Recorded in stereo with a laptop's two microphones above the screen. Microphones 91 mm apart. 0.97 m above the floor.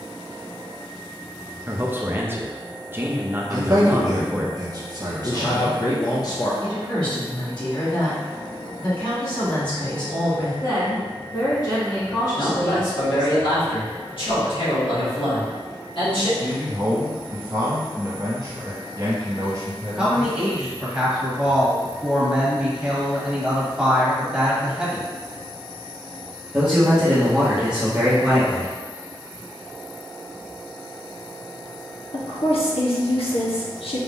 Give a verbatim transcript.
Her hopes were answered. Jane had not been long before the child, great long spark. It occurs to me, my dear, that the Countess Olenska is already. Then, very gently and cautiously. That's Bavaria after, choked herald like a flood. And she. Home and fun and adventure at Yankee Ocean. How many ages perhaps revolve before men beheld any other fire but that of the heaven? Those who hunted in the water did so very quietly. Of course it is useless. Should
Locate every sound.
1.7 s a man speaking: 20° right (ahead or behind), 0.5 m
3.5 s a man speaking: 40° right (ahead or behind), 0.8 m
5.2 s a man speaking: 40° left (ahead or behind), 0.5 m
6.6 s a woman speaking: 55° left (ahead or behind), 1.9 m
10.6 s a woman speaking: 45° left (ahead or behind), 1.8 m
12.4 s a man speaking: 65° left (ahead or behind), 1.8 m
16.4 s a man speaking: 40° right (ahead or behind), 1.3 m
20.0 s a man speaking: 5° right (ahead or behind), 1.3 m
26.5 s a man speaking: 10° right (ahead or behind), 0.9 m
32.1 s a woman speaking: 80° left, 1.1 m